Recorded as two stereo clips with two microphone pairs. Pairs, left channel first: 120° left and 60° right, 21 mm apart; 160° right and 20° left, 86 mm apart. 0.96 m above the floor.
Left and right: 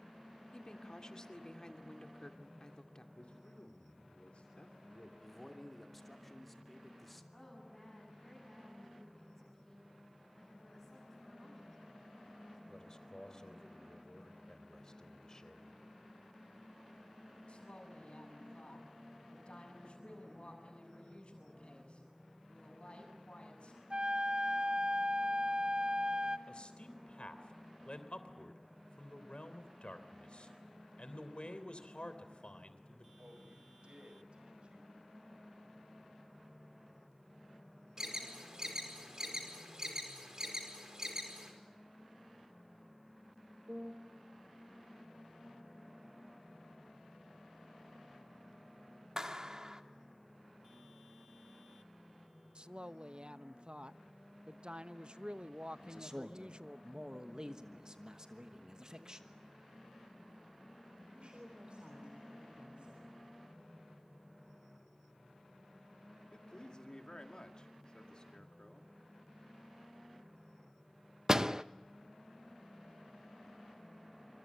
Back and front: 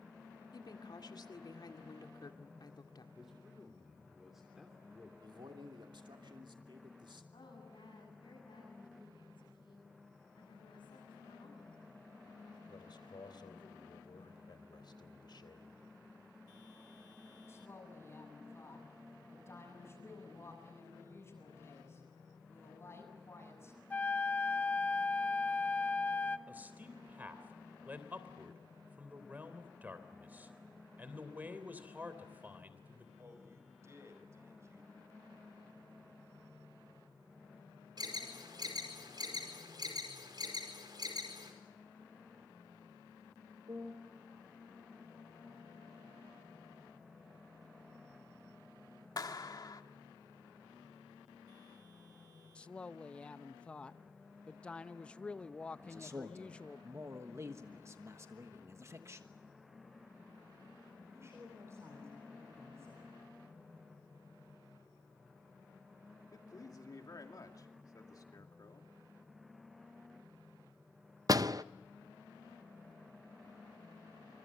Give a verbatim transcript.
Peeping cautiously behind the window curtain, I looked up. His room was F-lit. Avoiding the obstructions faded to see. Oh, bad, very bad. Let us cross over the river and rest in the shade. Slowly down the clock. The diner was really walking at her usual pace. In a light, quiet. A steep path led upward from the realm of darkness, and the way was hard to find through the cold. Slowly, Adam thought. But Dinah was really walking at her usual moral laziness masquerading as affection. It pleases me very much, said the Scarecrow.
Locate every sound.
0.5 s a woman speaking: 170° left, 2 m
3.1 s a man speaking: 110° left, 3 m
5.2 s a man speaking: 35° left, 2.5 m
7.3 s a woman speaking: 165° right, 8.5 m
12.7 s a man speaking: 175° left, 3.5 m
17.5 s a woman speaking: 145° left, 7 m
23.9 s a flute: 90° right, 1.5 m
26.5 s a man speaking: 90° left, 3 m
33.2 s a man speaking: 30° right, 5 m
38.0 s an alarm: 5° right, 4.5 m
43.7 s a piano: 25° right, 3 m
49.2 s a clap: 120° right, 1.5 m
52.5 s a woman speaking: 85° right, 0.7 m
55.8 s a man speaking: 25° right, 1.3 m
61.1 s a woman speaking: 30° right, 4 m
66.3 s a man speaking: 165° left, 2.5 m
71.3 s a door slam: 10° right, 0.5 m